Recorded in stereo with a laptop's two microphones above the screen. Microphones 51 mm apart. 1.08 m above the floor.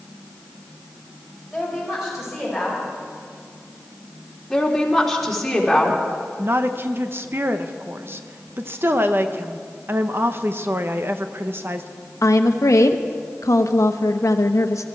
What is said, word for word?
There'll be much to see about. Not a kindred spirit, of course, but still I like him, and I'm awfully sorry I ever criticized. I am afraid, called Lawford rather nervously.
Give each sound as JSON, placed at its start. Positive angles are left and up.
{"t": 1.5, "sound": "a woman speaking", "side_deg": -5, "distance_m": 4.5}
{"t": 4.5, "sound": "a woman speaking", "side_deg": 5, "distance_m": 3.5}
{"t": 6.4, "sound": "a woman speaking", "side_deg": -45, "distance_m": 0.8}
{"t": 12.2, "sound": "a woman speaking", "side_deg": 80, "distance_m": 1.0}